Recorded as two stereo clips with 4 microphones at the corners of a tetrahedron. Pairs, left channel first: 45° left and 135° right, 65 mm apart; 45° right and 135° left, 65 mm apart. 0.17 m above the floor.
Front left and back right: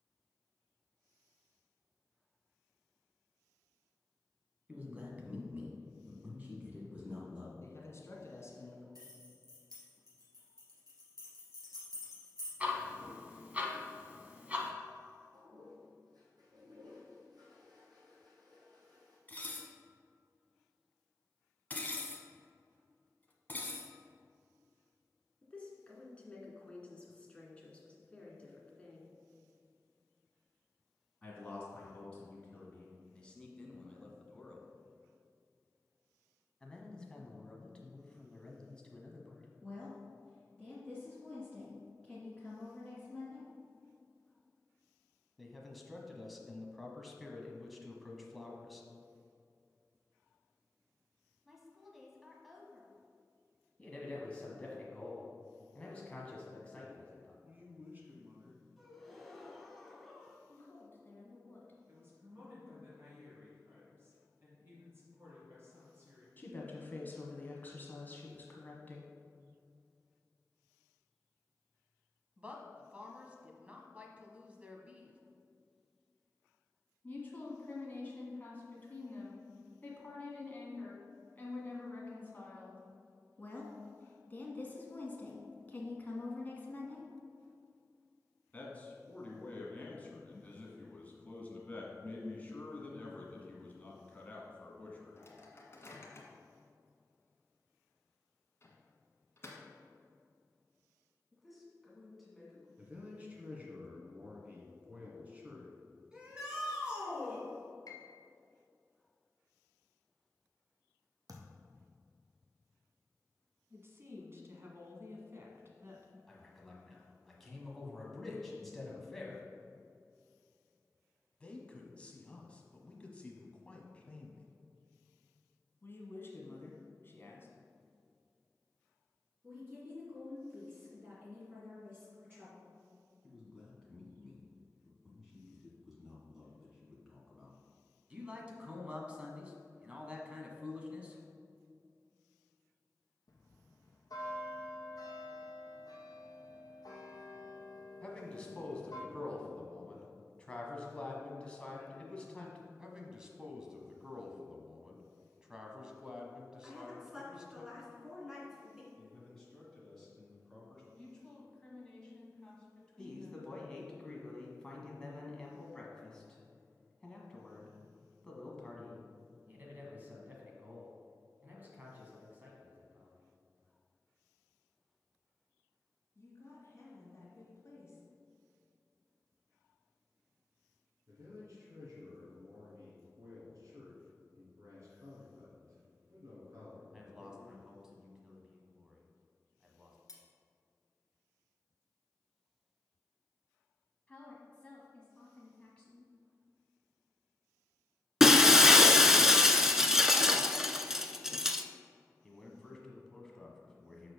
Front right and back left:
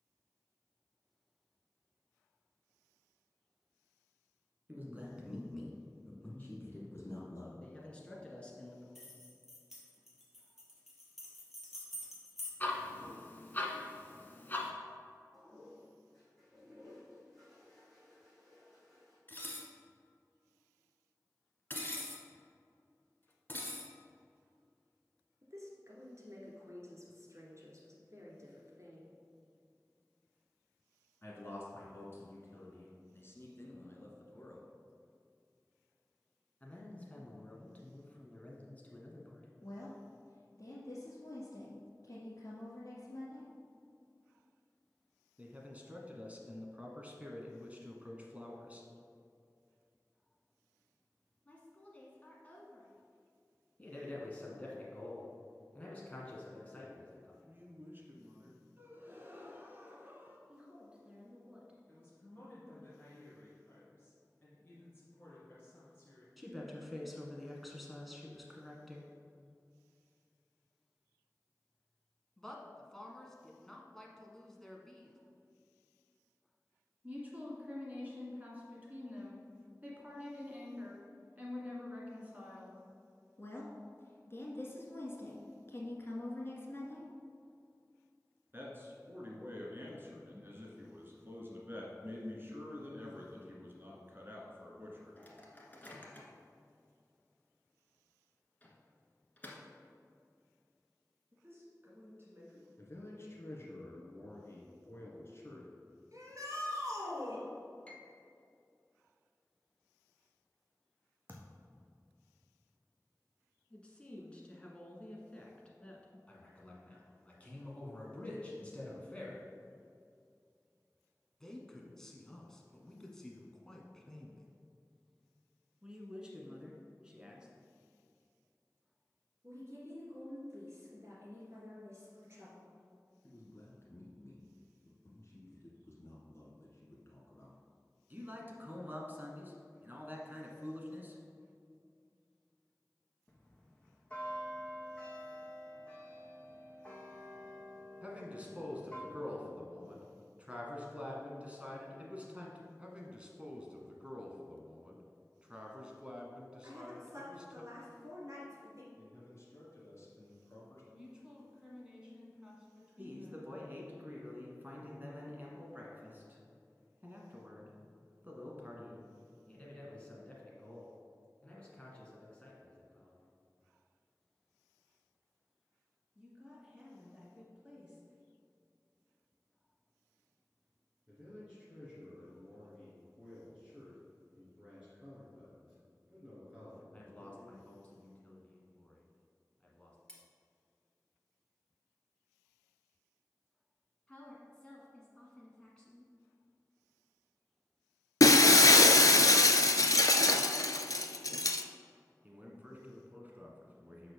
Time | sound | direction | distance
4.7 | a man speaking | 170° left | 1.6 m
7.6 | a man speaking | 25° left | 1.5 m
8.9 | keys jangling | 140° right | 2 m
12.6 | ticking | 80° right | 1.1 m
15.3 | a toilet flushing | 135° right | 3 m
19.3 | dishes clattering | 5° right | 1.0 m
25.4 | a woman speaking | 115° left | 1.7 m
31.2 | a man speaking | 20° right | 1.9 m
33.1 | a man speaking | 20° right | 1.3 m
36.6 | a man speaking | 10° right | 1.1 m
39.6 | a woman speaking | 35° right | 1.8 m
45.4 | a man speaking | 130° left | 1.1 m
51.5 | a woman speaking | 50° right | 1.0 m
53.8 | a man speaking | straight ahead | 1.3 m
57.4 | a man speaking | 175° left | 1.5 m
58.8 | a gasp | 130° left | 1.1 m
60.5 | a woman speaking | 70° left | 1.7 m
61.9 | a woman speaking | 95° right | 2 m
66.4 | a woman speaking | 50° left | 1.3 m
72.4 | a woman speaking | 115° right | 1.0 m
77.0 | a woman speaking | 90° left | 1.9 m
83.4 | a woman speaking | 10° right | 1.5 m
88.5 | a man speaking | 100° left | 1.5 m
95.2 | a microwave | 10° left | 1.3 m
101.3 | a woman speaking | 135° left | 2.0 m
102.8 | a man speaking | 75° right | 1.7 m
106.1 | a shout | 155° left | 3 m
107.9 | a piano | 25° left | 0.7 m
111.3 | a thud | 160° right | 1.5 m
113.7 | a woman speaking | 110° right | 1.4 m
116.3 | a man speaking | 35° right | 1.6 m
121.4 | a man speaking | 25° left | 1.0 m
125.8 | a man speaking | 65° left | 1.3 m
129.4 | a woman speaking | 175° left | 3 m
133.2 | a man speaking | 50° right | 1.5 m
138.1 | a man speaking | 165° left | 1.2 m
143.3 | a bell | 30° left | 1.2 m
148.0 | a man speaking | 95° left | 1.3 m
152.8 | a man speaking | 170° left | 1.0 m
156.6 | a woman speaking | 145° left | 2.5 m
159.0 | a man speaking | 40° right | 2 m
160.9 | a woman speaking | 90° left | 1.4 m
163.0 | a man speaking | 110° left | 1.6 m
169.5 | a man speaking | 100° right | 1.6 m
176.2 | a woman speaking | 60° left | 2.0 m
181.1 | a man speaking | 150° right | 2.5 m
186.9 | a man speaking | 65° right | 1.1 m
190.1 | cutlery clinking | 30° left | 1.4 m
194.1 | a woman speaking | 15° left | 1.0 m
198.2 | breaking glass | 50° right | 0.5 m
202.2 | a man speaking | 120° left | 1.1 m